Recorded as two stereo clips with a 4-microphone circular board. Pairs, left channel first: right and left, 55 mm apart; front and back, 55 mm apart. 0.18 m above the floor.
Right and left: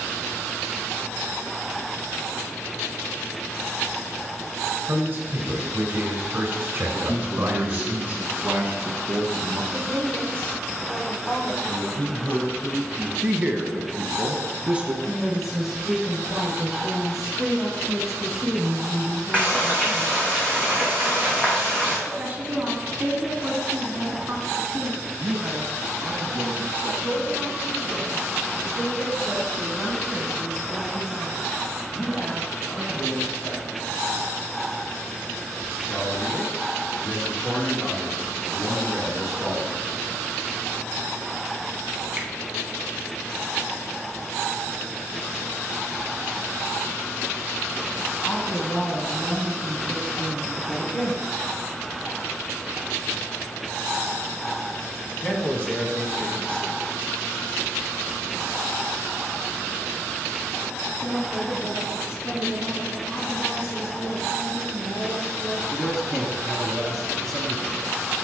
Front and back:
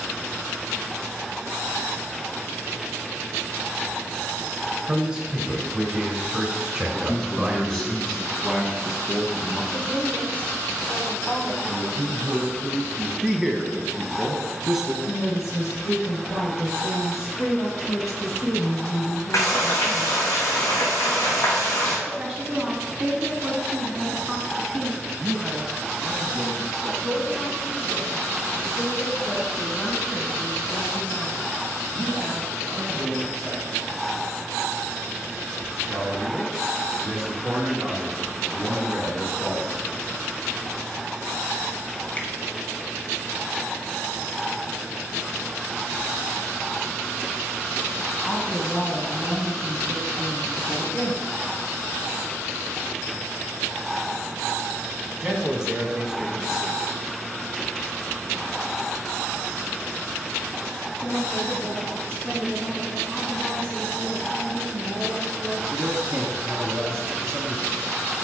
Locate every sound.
4.9 s a man speaking: 115° left, 1.9 m
6.9 s a man speaking: 80° left, 1.2 m
9.7 s a woman speaking: 45° right, 1.6 m
11.7 s a man speaking: 120° right, 3 m
13.2 s a man speaking: 105° left, 1.1 m
15.0 s a woman speaking: straight ahead, 3 m
19.3 s frying: 20° right, 2.5 m
22.1 s a woman speaking: 100° left, 1.5 m
25.2 s a man speaking: 115° left, 1.2 m
26.9 s a man speaking: 25° left, 1.0 m
31.9 s a man speaking: 90° right, 2.5 m
35.8 s a man speaking: 155° right, 1.5 m
42.2 s a finger snap: 40° left, 1.3 m
48.2 s a woman speaking: 60° right, 1.7 m
55.2 s a man speaking: 120° right, 1.3 m
61.0 s a woman speaking: 65° right, 2.5 m
65.7 s a man speaking: 160° right, 1.3 m